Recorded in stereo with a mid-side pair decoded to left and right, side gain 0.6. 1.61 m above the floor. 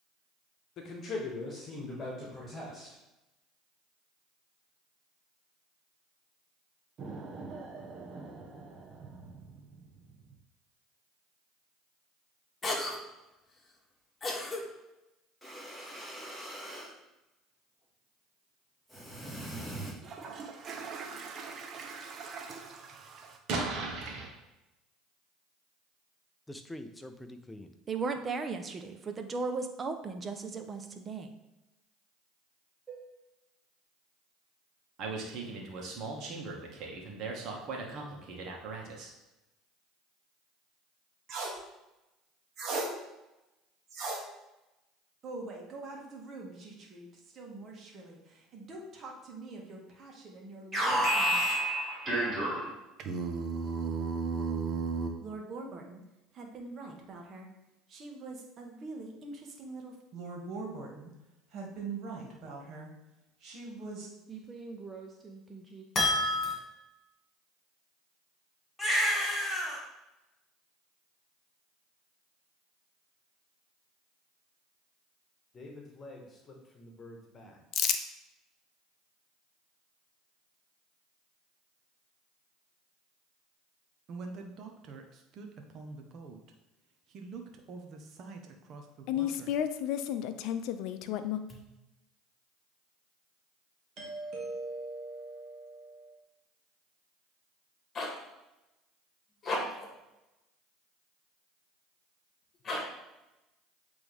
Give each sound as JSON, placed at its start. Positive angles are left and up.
{"t": 0.8, "sound": "a man speaking", "azimuth_deg": 55, "distance_m": 0.9}
{"t": 7.0, "sound": "an explosion", "azimuth_deg": -50, "distance_m": 1.2}
{"t": 12.6, "sound": "a cough", "azimuth_deg": 25, "distance_m": 1.7}
{"t": 15.4, "sound": "breathing", "azimuth_deg": 0, "distance_m": 1.8}
{"t": 20.0, "sound": "a toilet flushing", "azimuth_deg": -40, "distance_m": 0.8}
{"t": 23.5, "sound": "an explosion", "azimuth_deg": -60, "distance_m": 1.5}
{"t": 26.5, "sound": "a man speaking", "azimuth_deg": 10, "distance_m": 0.6}
{"t": 27.9, "sound": "a woman speaking", "azimuth_deg": -30, "distance_m": 0.8}
{"t": 32.9, "sound": "dishes clattering", "azimuth_deg": -15, "distance_m": 2.0}
{"t": 35.0, "sound": "a man speaking", "azimuth_deg": -55, "distance_m": 1.7}
{"t": 41.3, "sound": "tape being pulled", "azimuth_deg": -50, "distance_m": 1.7}
{"t": 45.2, "sound": "a woman speaking", "azimuth_deg": -40, "distance_m": 1.9}
{"t": 50.7, "sound": "an alarm", "azimuth_deg": -25, "distance_m": 3.0}
{"t": 53.0, "sound": "singing", "azimuth_deg": -50, "distance_m": 0.8}
{"t": 55.2, "sound": "a woman speaking", "azimuth_deg": -45, "distance_m": 1.4}
{"t": 60.1, "sound": "a woman speaking", "azimuth_deg": -55, "distance_m": 2.0}
{"t": 64.3, "sound": "a woman speaking", "azimuth_deg": -20, "distance_m": 0.7}
{"t": 66.0, "sound": "a chime", "azimuth_deg": 35, "distance_m": 2.5}
{"t": 68.8, "sound": "a baby crying", "azimuth_deg": 10, "distance_m": 1.8}
{"t": 75.5, "sound": "a man speaking", "azimuth_deg": 35, "distance_m": 1.6}
{"t": 77.7, "sound": "crumpling", "azimuth_deg": 55, "distance_m": 0.5}
{"t": 84.1, "sound": "a man speaking", "azimuth_deg": -50, "distance_m": 1.0}
{"t": 89.1, "sound": "a woman speaking", "azimuth_deg": 70, "distance_m": 0.5}
{"t": 91.5, "sound": "a pop", "azimuth_deg": 25, "distance_m": 1.5}
{"t": 94.0, "sound": "a doorbell", "azimuth_deg": -55, "distance_m": 1.7}
{"t": 98.0, "sound": "a zipper", "azimuth_deg": 35, "distance_m": 1.8}